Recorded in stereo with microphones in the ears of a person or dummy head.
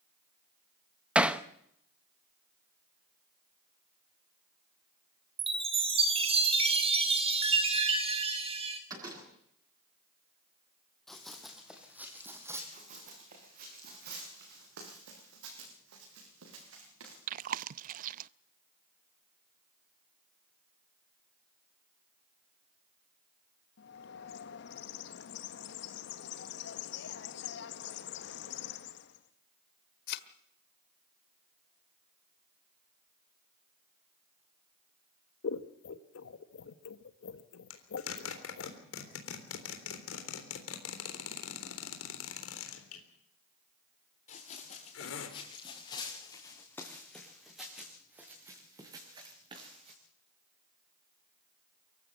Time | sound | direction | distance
1.1 | hammering | 10° right (ahead or behind) | 0.7 m
5.4 | a chime | 35° right (ahead or behind) | 2 m
8.9 | a door slam | 20° right (ahead or behind) | 8.5 m
11.1 | running footsteps | centre (ahead or behind) | 2.5 m
12.7 | running footsteps | 40° right (ahead or behind) | 6 m
17.3 | chewing | 45° right (ahead or behind) | 0.6 m
23.8 | a bird | 60° left (ahead or behind) | 1.4 m
30.1 | a thud | 65° left (ahead or behind) | 1.4 m
35.4 | scissors | 75° left (ahead or behind) | 1.4 m
37.7 | a zipper | 85° left | 3.5 m
44.3 | running footsteps | 45° left (ahead or behind) | 6.5 m